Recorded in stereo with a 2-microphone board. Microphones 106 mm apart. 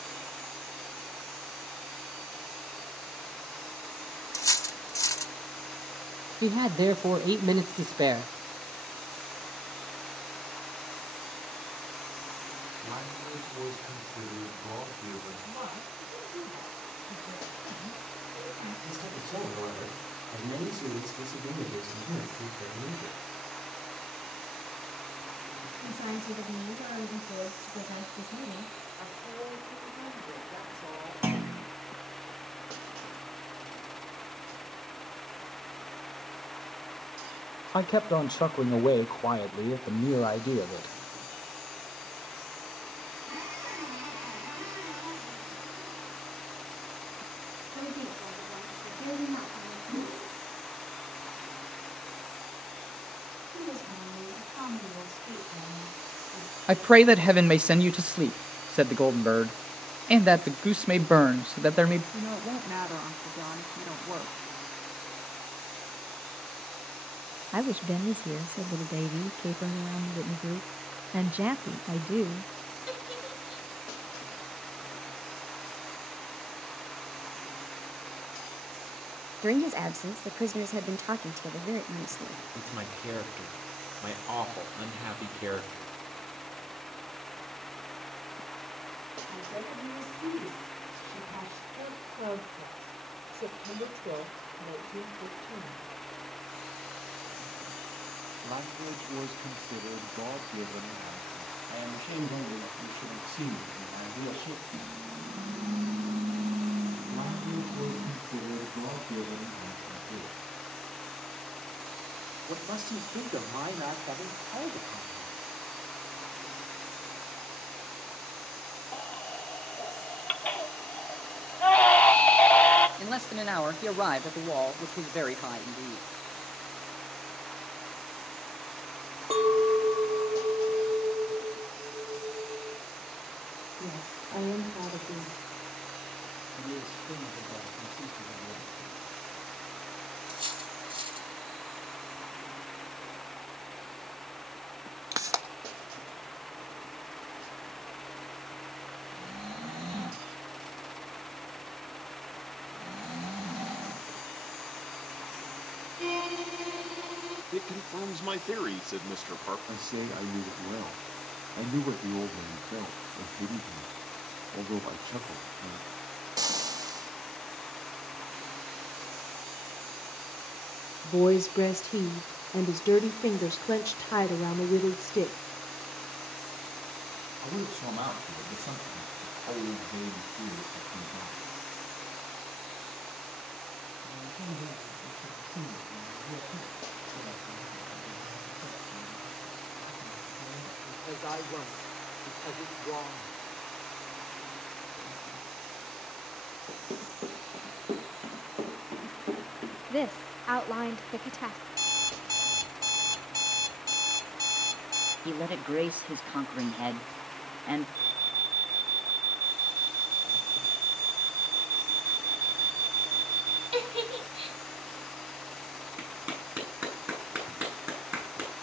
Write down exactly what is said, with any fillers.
He had therefore eight minutes to spare. Language was considered God-given. Why? This type of song, however, has many serious disadvantages compared to spoken English. The scientific means are employed to prevent this meeting. A four to remember, that's all. I kept on chuckling away quietly at the mere idea of it. I pray that heaven may send you to sleep, said the golden bird, and that the goose may burn, so that there may... You know, it won't matter, Uncle John, if you don't work. I wish Ben was here, said little Davy, capering around the Whitney group. And Jappy, I do. During his absence, the prisoners had been talking together very earnestly. It's my character, my awful, unhappy character. I beg of you as peace. Shikashka Krovka, September twelfth, nineteen fifteen. Language was considered God-given and I am ashamed greatly that you should have seen me in my real shape. Language was considered God-given and complete. What must he think of my not having called upon him? In less than an hour, he arrived at the wall, which was very high indeed. Yes, I am proud of you. It is spring up above and cease to have light here. It confirms my theory, said Mister Park. I say I knew it well. I knew what the old man felt and pitied him, although I chuckled at night. The boy's breast heaved, and his dirty fingers clenched tight around the withered stick. I would have swum out to it, but something, a cold, vague fear kept me back. I am ashamed greatly that you should have seen me in my real shape. What else do I have but the knowledge of corruption and injustice? How can I complain of it? Because I won't. Because it's wrong. This outlined the catastrophe. He let it grace his conquering head, and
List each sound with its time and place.
4.3 s cutlery clinking: 30° left (ahead or behind), 0.7 m
6.4 s a man speaking: 40° right (ahead or behind), 0.8 m
12.8 s a man speaking: 35° right (ahead or behind), 8.5 m
15.4 s a woman speaking: 85° right, 8.5 m
18.8 s a man speaking: 40° right (ahead or behind), 9.5 m
25.8 s a woman speaking: 80° right, 9 m
29.0 s a woman speaking: 35° right (ahead or behind), 9 m
31.2 s a clunk: 20° right (ahead or behind), 2.5 m
37.7 s a man speaking: 40° left (ahead or behind), 0.7 m
43.3 s a squeak: 30° right (ahead or behind), 9.5 m
47.8 s a woman speaking: 45° right (ahead or behind), 10 m
49.9 s a whoosh: 65° right (ahead or behind), 7 m
53.5 s a woman speaking: 30° right (ahead or behind), 8 m
56.7 s a man speaking: 10° right (ahead or behind), 0.6 m
62.1 s a woman speaking: 25° right (ahead or behind), 1.3 m
67.5 s a woman speaking: 15° right (ahead or behind), 0.5 m
72.9 s a giggle: 10° right (ahead or behind), 4.5 m
79.4 s a woman speaking: 30° right (ahead or behind), 0.8 m
82.5 s a man speaking: 20° right (ahead or behind), 2 m
89.3 s a woman speaking: 30° right (ahead or behind), 8 m
91.7 s a woman speaking: 80° right, 2.5 m
98.4 s a man speaking: 55° right (ahead or behind), 1.7 m
101.7 s a man speaking: 75° right (ahead or behind), 7 m
104.7 s a microwave: 75° right (ahead or behind), 5.5 m
107.1 s a man speaking: 75° right (ahead or behind), 6 m
112.5 s a man speaking: 40° right (ahead or behind), 2.5 m
118.9 s a baby crying: 10° left (ahead or behind), 1.2 m
123.0 s a man speaking: 5° left (ahead or behind), 0.9 m
129.3 s a clink: 65° right (ahead or behind), 1.7 m
133.8 s a woman speaking: 45° right (ahead or behind), 3 m
136.5 s a man speaking: 10° right (ahead or behind), 9 m
140.3 s cutlery clinking: 55° right (ahead or behind), 2 m
145.1 s a pop: 30° right (ahead or behind), 1.0 m
149.1 s snoring: 60° right (ahead or behind), 5.5 m
156.0 s a violin: 5° right (ahead or behind), 2.0 m
157.5 s a man speaking: 5° right (ahead or behind), 1.0 m
159.7 s a man speaking: 45° right (ahead or behind), 1.7 m
166.4 s frying: 40° right (ahead or behind), 0.6 m
171.0 s a woman speaking: 30° left (ahead or behind), 0.8 m
177.4 s a man speaking: 85° right, 5 m
184.0 s a man speaking: 55° right (ahead or behind), 8.5 m
190.8 s a woman speaking: 15° left (ahead or behind), 1.6 m
196.7 s running footsteps: 75° right (ahead or behind), 6 m; by 199.8 s 85° right, 8 m
199.9 s a woman speaking: 5° left (ahead or behind), 0.8 m
201.7 s an alarm clock: 35° right (ahead or behind), 1.9 m
205.2 s a man speaking: 15° right (ahead or behind), 1.0 m
207.9 s an alarm: 30° right (ahead or behind), 3.5 m
213.7 s a giggle: 65° right (ahead or behind), 3 m
216.0 s a clap: 20° right (ahead or behind), 9 m